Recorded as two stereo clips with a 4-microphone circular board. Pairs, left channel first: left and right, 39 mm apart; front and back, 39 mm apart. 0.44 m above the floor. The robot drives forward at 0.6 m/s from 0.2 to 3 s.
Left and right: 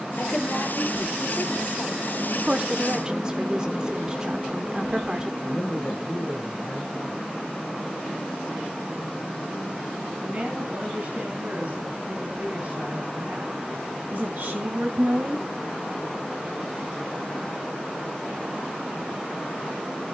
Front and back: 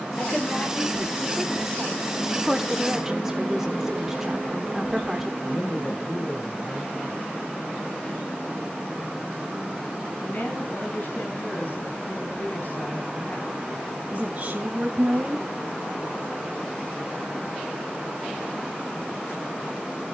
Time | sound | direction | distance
0.2 | a woman speaking | 55° left | 7.5 m
2.3 | a woman speaking | 70° right | 1.1 m
5.4 | a man speaking | 35° left | 8.5 m
10.2 | a woman speaking | 40° right | 4.5 m
14.1 | a woman speaking | 125° right | 2.5 m